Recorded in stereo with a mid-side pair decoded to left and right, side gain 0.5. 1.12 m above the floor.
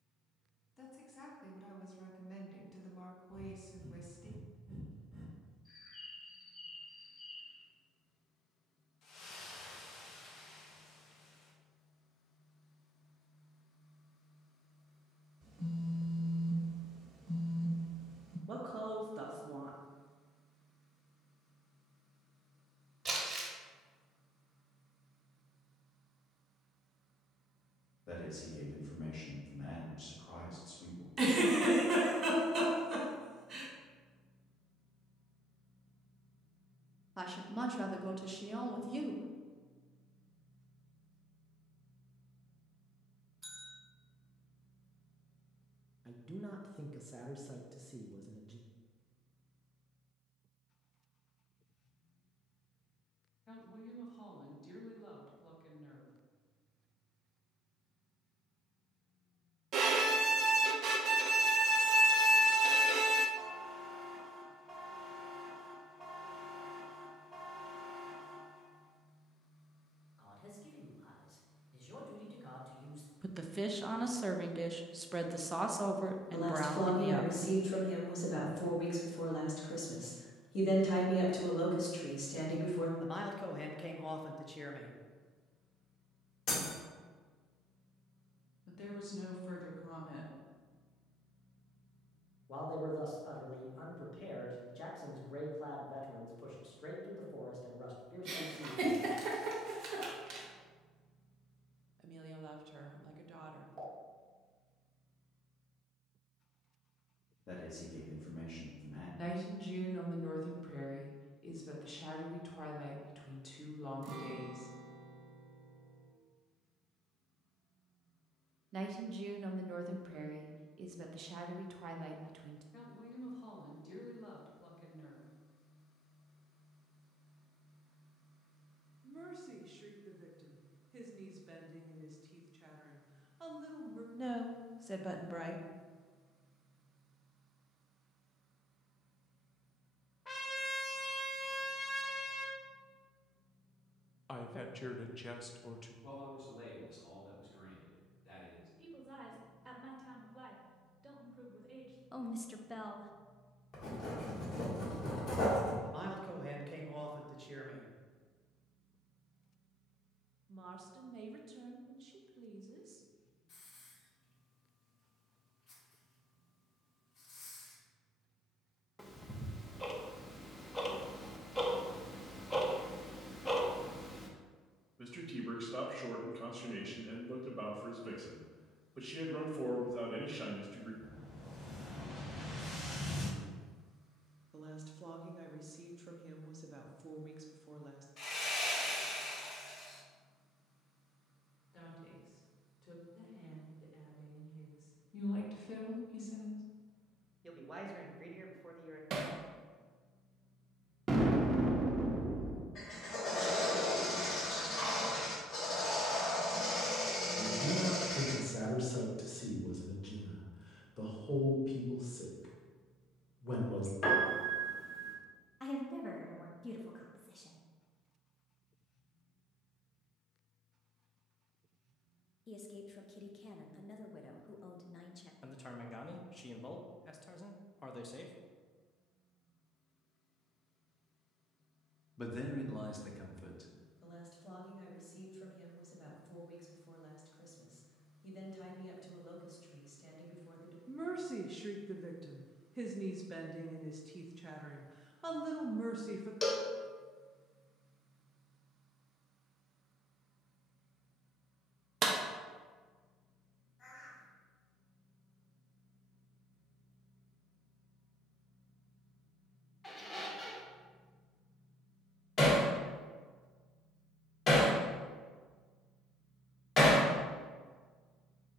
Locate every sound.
0.8 s a woman speaking: 30° left, 1.5 m
3.3 s breathing: 30° right, 1.0 m
5.7 s a bird: 35° left, 1.5 m
9.0 s a splash: 70° left, 0.9 m
15.4 s a phone buzzing: 55° right, 1.2 m
18.5 s a woman speaking: 55° right, 0.8 m
23.1 s crumpling: 35° right, 1.2 m
28.1 s a man speaking: 55° left, 2.0 m
31.2 s a giggle: 40° right, 1.4 m
37.2 s a woman speaking: 10° right, 0.8 m
43.4 s a bell: 10° right, 1.0 m
46.0 s a man speaking: 10° right, 0.5 m
53.5 s a woman speaking: 30° left, 1.4 m
59.7 s a violin: 65° right, 0.5 m
63.4 s a buzzer: 15° right, 1.0 m
70.2 s a man speaking: 50° left, 1.6 m
73.2 s a woman speaking: 15° right, 0.5 m
76.3 s a woman speaking: 70° left, 1.5 m
83.0 s a man speaking: 15° left, 0.8 m
86.5 s breaking glass: 65° left, 1.9 m
88.7 s a woman speaking: 60° left, 1.2 m
92.5 s a man speaking: 60° left, 1.3 m
98.2 s a giggle: 70° right, 1.0 m
102.0 s a woman speaking: 60° right, 0.7 m
103.8 s a pop: 40° right, 1.4 m
107.5 s a man speaking: 50° left, 1.0 m
109.2 s a woman speaking: 35° left, 1.2 m
114.0 s a guitar: 60° right, 0.6 m
118.7 s a woman speaking: 60° right, 0.6 m
122.7 s a woman speaking: 40° left, 1.4 m
129.0 s a woman speaking: 35° right, 1.0 m
134.1 s a woman speaking: straight ahead, 0.7 m
140.2 s a trumpet: 20° left, 0.9 m
144.3 s a woman speaking: 25° left, 0.6 m
146.0 s a man speaking: 65° left, 1.8 m
148.8 s a woman speaking: 20° right, 1.0 m
152.1 s a woman speaking: 15° left, 0.6 m
153.7 s writing: 55° left, 1.6 m
155.8 s a man speaking: 15° right, 1.0 m
160.5 s a woman speaking: 60° right, 0.7 m
163.5 s a hiss: 55° left, 2.0 m
169.0 s ticking: 5° left, 0.7 m
175.0 s a man speaking: 15° right, 1.1 m
181.0 s an explosion: 50° left, 1.9 m
184.5 s a woman speaking: 35° right, 0.8 m
188.2 s sawing: 50° left, 1.9 m
191.7 s a woman speaking: 50° left, 1.5 m
195.1 s a woman speaking: 60° left, 1.3 m
197.4 s a man speaking: 15° right, 1.0 m
199.1 s hammering: 60° right, 0.6 m
201.1 s an explosion: 30° right, 0.9 m
202.8 s a drill: 60° left, 1.9 m
207.4 s a man speaking: 40° left, 1.4 m
214.0 s a piano: 60° left, 1.5 m
215.6 s a woman speaking: 20° left, 0.7 m
222.5 s a woman speaking: 45° left, 0.6 m
225.4 s a man speaking: 25° left, 0.7 m
232.2 s a man speaking: 25° left, 0.9 m
234.0 s a woman speaking: 35° left, 1.5 m
240.9 s a woman speaking: 15° right, 0.5 m
246.4 s a cowbell: 35° left, 0.6 m
252.0 s a clap: 55° right, 0.7 m
253.8 s a bird: 40° left, 1.6 m
259.8 s a squeak: 15° left, 1.0 m
262.4 s hammering: 50° left, 1.5 m